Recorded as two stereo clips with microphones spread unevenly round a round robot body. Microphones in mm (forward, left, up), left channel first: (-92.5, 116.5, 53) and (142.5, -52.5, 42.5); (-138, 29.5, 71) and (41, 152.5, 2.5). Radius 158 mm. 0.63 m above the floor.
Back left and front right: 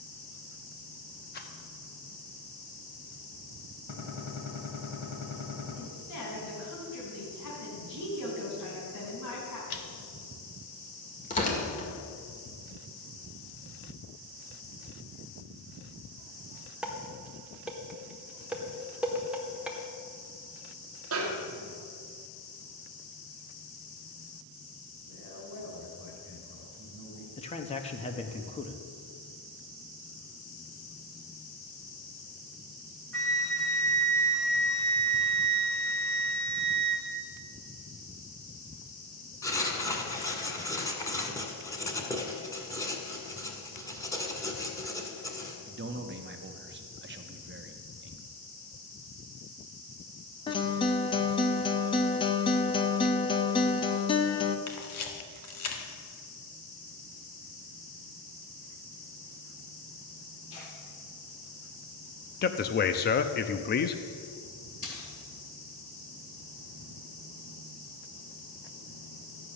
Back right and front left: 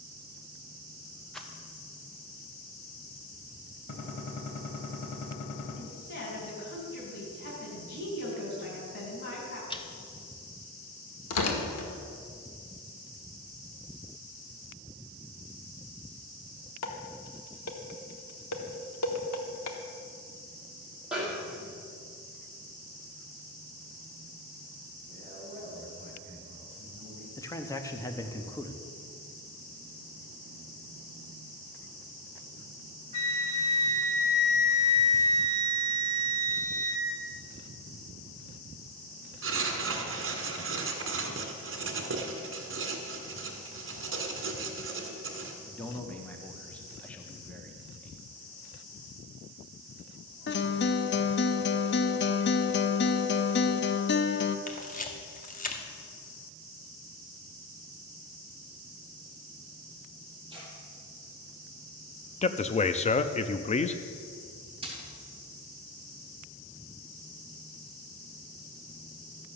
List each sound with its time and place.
1.3 s a rattle: 105° left, 1.4 m
3.9 s a gunshot: 175° right, 2.5 m
5.8 s a woman speaking: straight behind, 5 m
9.7 s a man speaking: 140° left, 1.9 m
11.3 s tearing paper: 150° right, 1.9 m
16.8 s dishes clattering: 120° right, 1.1 m
21.1 s a snare drum: 35° right, 1.5 m
25.0 s a man speaking: 90° left, 5 m
27.4 s a man speaking: 115° left, 1.1 m
33.1 s a flute: 55° left, 2.0 m
39.4 s writing: 65° left, 1.8 m
45.7 s a man speaking: 40° right, 0.9 m
50.5 s a guitar: 155° right, 0.8 m
54.7 s a camera shutter: 155° left, 1.8 m
60.5 s tearing paper: 105° left, 5.5 m
62.4 s a man speaking: 145° left, 0.6 m
64.8 s a splash: 100° left, 3 m